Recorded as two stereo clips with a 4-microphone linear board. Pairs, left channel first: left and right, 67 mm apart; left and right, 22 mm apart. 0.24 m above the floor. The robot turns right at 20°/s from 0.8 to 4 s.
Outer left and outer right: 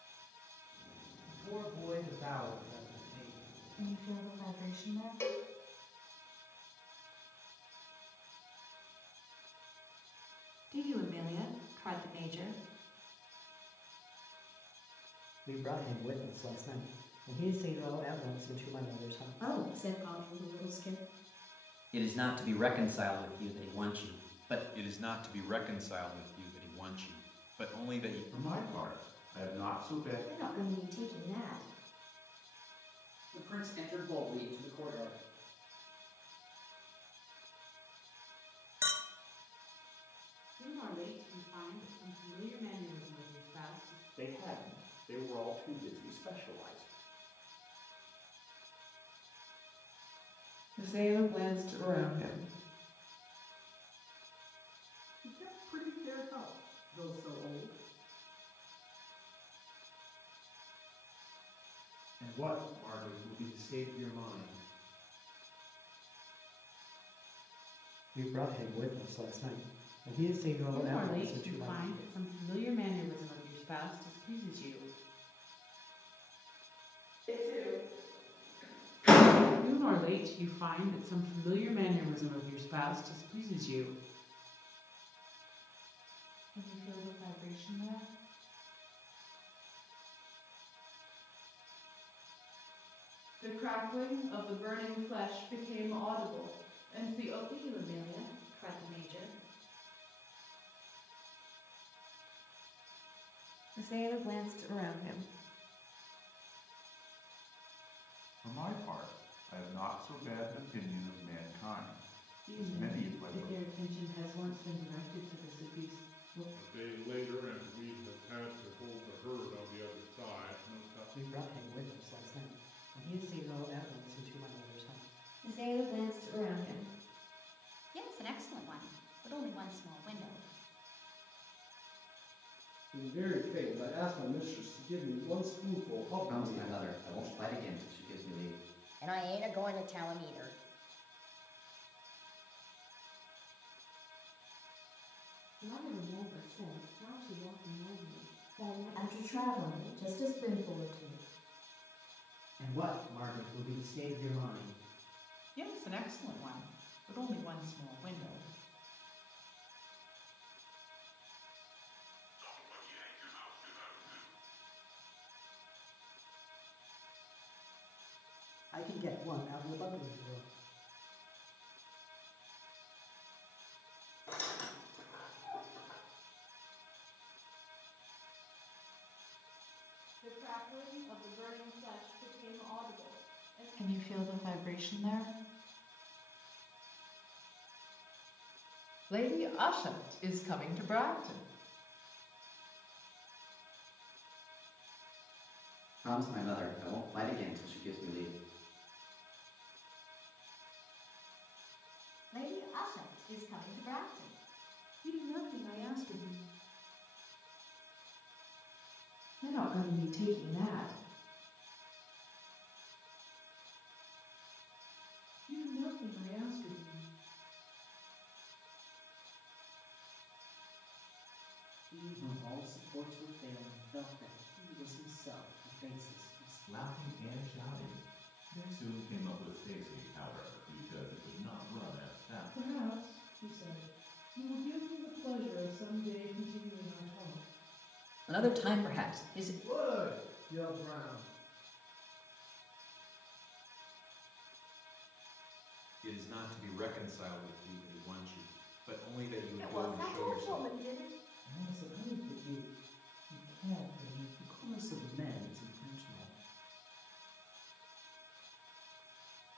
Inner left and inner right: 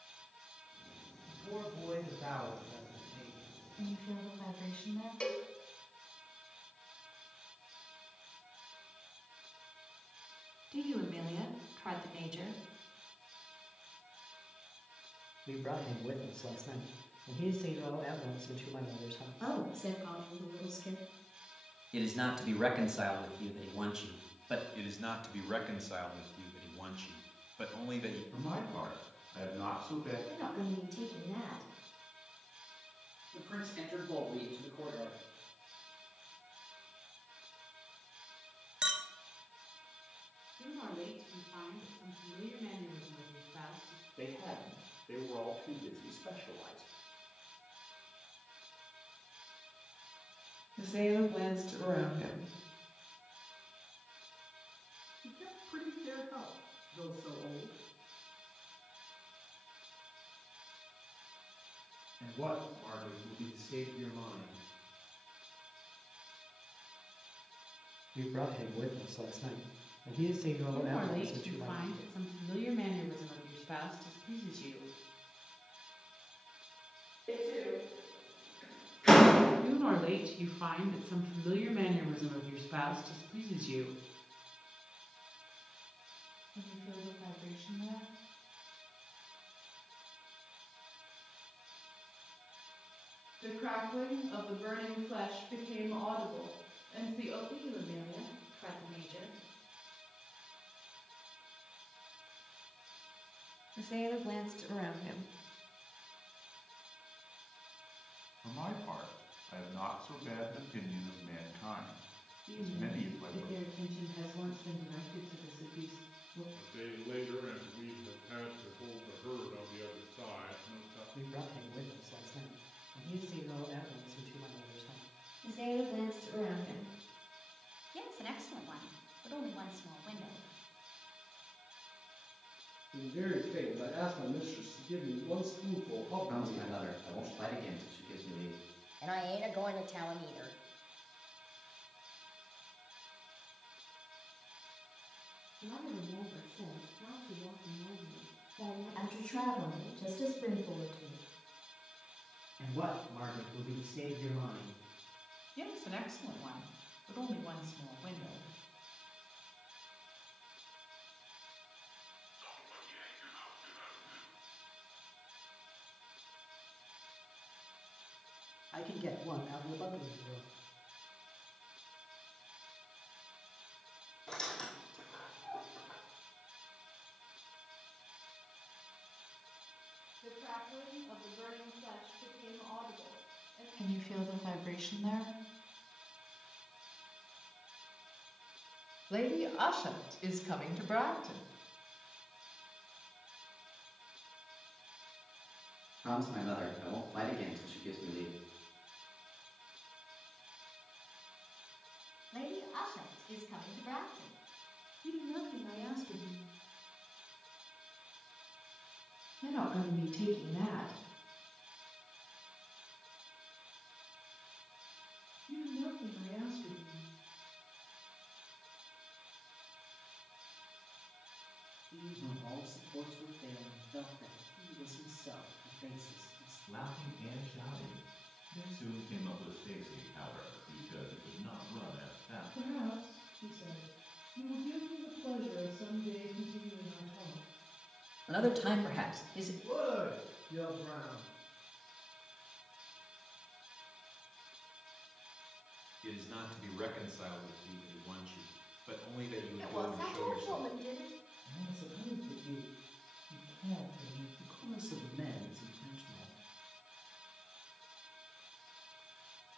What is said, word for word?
Four voids of Taoism has been taken. Can you feel the vibration there? Do you, Amelia? Cried the Major. We brought him with us last night, and he is to go at once into my mother's house. Oh, said Polly with a little skip. It is not to be reconciled with you that he wants you, but... It is not to be reconciled with you that he wants you, but only that you... For my part, I have not so bad... I'm not going to be taking that. The prince entered boldly into the courtyard. Soon or late, you find that some familiar mannerism of these past. They hadn't. They were all too busy specializing. The sailor glanced around him. He kept pretty fair health, though so old. And what, Margaret, will be the state of your mind? We brought him with us last night, and he is to go out and listen to my find that some familiar mannerism of your spouse displeases you. Soon or late, you find that some familiar mannerism of your spouse displeases you. Can you feel the vibration there? The crackling of the burning flesh became audible, and the open... You, Amelia, cried the Major. The sailor glanced around him. For my part, I have not so bad an opinion of mankind. As many of my if their attention has once been directed to this abuse... A day later, and we have had to hold the herd on the other side. No doubt. We brought him with us last night, and he is to go at once into my mother's house. The sailor glanced around him. Yes, an excellent one, but only one small window. I'm very faint. I asked my mistress to give me one spoonful of... Promise my mother, I won't fight again till she gives me leave. And I ain't a going to tell him either. Not in a moment since, now she walking over me. Then, after traveling, just a spoonful or two. And what, Margaret, will be the state of your mind? Yes, an excellent one, but only one small window. I can get one out of the butler's drawer. The crackling of the burning flesh became audible. Can you feel the vibration there? Lady Ushant is coming to Bragton. Promise my mother I won't fight again till she gives me leave. Lady Ushant is coming to Bragton. You do nothing I ask of you. They're not going to be taking that. You do nothing I ask of you. He, when all supports were failing, felt that he was himself the basis of laughing and shouting. They soon came up with Stacy, however, because it would not run as fast. Perhaps, he said, you will give me the pleasure of some day continuing our talk. Another time, perhaps. Is it... Wood! yelled Brown. It is not to be reconciled with you that he wants you, but only that you would yeah, go well, and show yourself. Woman did it. And I suppose that you, you can't believe the chorus of men is intentional.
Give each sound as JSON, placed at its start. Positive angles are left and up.
{"t": 1.3, "sound": "a man speaking", "azimuth_deg": -45, "distance_m": 6.0}
{"t": 3.8, "sound": "a woman speaking", "side_deg": 45, "distance_m": 1.9}
{"t": 5.2, "sound": "a cowbell", "side_deg": 40, "distance_m": 1.3}
{"t": 10.7, "sound": "a woman speaking", "side_deg": -40, "distance_m": 1.9}
{"t": 15.5, "sound": "a man speaking", "side_deg": 35, "distance_m": 1.6}
{"t": 19.4, "sound": "a woman speaking", "side_deg": 20, "distance_m": 2.5}
{"t": 21.9, "sound": "a man speaking", "side_deg": -25, "distance_m": 1.2}
{"t": 24.8, "sound": "a man speaking", "side_deg": -10, "distance_m": 1.1}
{"t": 28.3, "sound": "a man speaking", "side_deg": 5, "distance_m": 3.0}
{"t": 30.3, "sound": "a woman speaking", "side_deg": 5, "distance_m": 3.5}
{"t": 33.3, "sound": "a man speaking", "side_deg": -45, "distance_m": 4.0}
{"t": 38.8, "sound": "a clink", "side_deg": -40, "distance_m": 0.7}
{"t": 40.6, "sound": "a woman speaking", "side_deg": -45, "distance_m": 1.9}
{"t": 44.2, "sound": "a man speaking", "side_deg": 15, "distance_m": 3.0}
{"t": 50.8, "sound": "a woman speaking", "side_deg": -25, "distance_m": 1.4}
{"t": 55.2, "sound": "a woman speaking", "side_deg": -50, "distance_m": 3.0}
{"t": 62.2, "sound": "a man speaking", "side_deg": 15, "distance_m": 5.0}
{"t": 68.2, "sound": "a man speaking", "side_deg": -35, "distance_m": 1.3}
{"t": 70.7, "sound": "a woman speaking", "side_deg": 25, "distance_m": 1.3}
{"t": 77.3, "sound": "a door slam", "side_deg": 10, "distance_m": 3.0}
{"t": 79.6, "sound": "a woman speaking", "side_deg": -60, "distance_m": 2.0}
{"t": 86.5, "sound": "a woman speaking", "side_deg": -10, "distance_m": 1.6}
{"t": 93.4, "sound": "a woman speaking", "side_deg": 0, "distance_m": 3.5}
{"t": 97.5, "sound": "a woman speaking", "side_deg": -25, "distance_m": 3.5}
{"t": 103.8, "sound": "a woman speaking", "side_deg": 35, "distance_m": 1.2}
{"t": 108.4, "sound": "a man speaking", "side_deg": 45, "distance_m": 1.7}
{"t": 112.5, "sound": "a woman speaking", "side_deg": -30, "distance_m": 1.6}
{"t": 116.5, "sound": "a man speaking", "side_deg": -25, "distance_m": 3.5}
{"t": 121.1, "sound": "a man speaking", "side_deg": -15, "distance_m": 1.6}
{"t": 125.4, "sound": "a woman speaking", "side_deg": 0, "distance_m": 5.5}
{"t": 127.9, "sound": "a woman speaking", "side_deg": -5, "distance_m": 1.4}
{"t": 132.9, "sound": "a man speaking", "side_deg": -40, "distance_m": 3.5}
{"t": 136.3, "sound": "a man speaking", "side_deg": 5, "distance_m": 4.0}
{"t": 139.0, "sound": "a woman speaking", "side_deg": -10, "distance_m": 1.0}
{"t": 145.6, "sound": "a woman speaking", "side_deg": -50, "distance_m": 4.5}
{"t": 148.9, "sound": "a woman speaking", "side_deg": 40, "distance_m": 1.9}
{"t": 152.6, "sound": "a man speaking", "side_deg": -55, "distance_m": 2.5}
{"t": 155.6, "sound": "a woman speaking", "side_deg": 10, "distance_m": 1.4}
{"t": 162.4, "sound": "whispering", "side_deg": -5, "distance_m": 3.0}
{"t": 168.7, "sound": "a man speaking", "side_deg": 45, "distance_m": 1.5}
{"t": 174.3, "sound": "a squeak", "side_deg": 25, "distance_m": 3.0}
{"t": 180.2, "sound": "a woman speaking", "side_deg": -35, "distance_m": 5.0}
{"t": 183.8, "sound": "a woman speaking", "side_deg": 20, "distance_m": 1.4}
{"t": 189.1, "sound": "a woman speaking", "side_deg": 20, "distance_m": 1.3}
{"t": 196.0, "sound": "a man speaking", "side_deg": 5, "distance_m": 4.0}
{"t": 202.3, "sound": "a woman speaking", "side_deg": 35, "distance_m": 2.5}
{"t": 205.0, "sound": "a woman speaking", "side_deg": -5, "distance_m": 1.3}
{"t": 209.4, "sound": "a woman speaking", "side_deg": 50, "distance_m": 1.8}
{"t": 215.5, "sound": "a woman speaking", "side_deg": 10, "distance_m": 5.0}
{"t": 221.9, "sound": "a man speaking", "side_deg": -30, "distance_m": 5.5}
{"t": 226.7, "sound": "a man speaking", "side_deg": 40, "distance_m": 3.0}
{"t": 232.6, "sound": "a woman speaking", "side_deg": -15, "distance_m": 4.0}
{"t": 238.3, "sound": "a man speaking", "side_deg": -10, "distance_m": 1.1}
{"t": 239.6, "sound": "a man speaking", "side_deg": 35, "distance_m": 3.0}
{"t": 246.0, "sound": "a man speaking", "side_deg": -40, "distance_m": 2.5}
{"t": 249.6, "sound": "a woman speaking", "side_deg": 25, "distance_m": 1.7}
{"t": 251.4, "sound": "a man speaking", "side_deg": -55, "distance_m": 4.0}
{"t": 254.4, "sound": "a man speaking", "side_deg": -40, "distance_m": 2.0}